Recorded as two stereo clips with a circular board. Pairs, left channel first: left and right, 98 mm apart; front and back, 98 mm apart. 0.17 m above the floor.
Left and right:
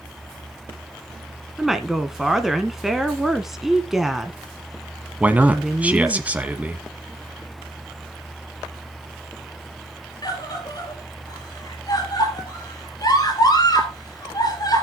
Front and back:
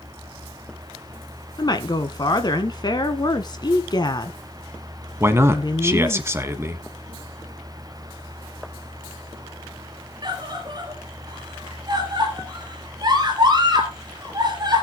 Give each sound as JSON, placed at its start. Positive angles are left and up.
{"t": 1.6, "sound": "a woman speaking", "azimuth_deg": -5, "distance_m": 1.3}
{"t": 5.2, "sound": "a man speaking", "azimuth_deg": -150, "distance_m": 1.4}
{"t": 10.2, "sound": "a scream", "azimuth_deg": 135, "distance_m": 3.0}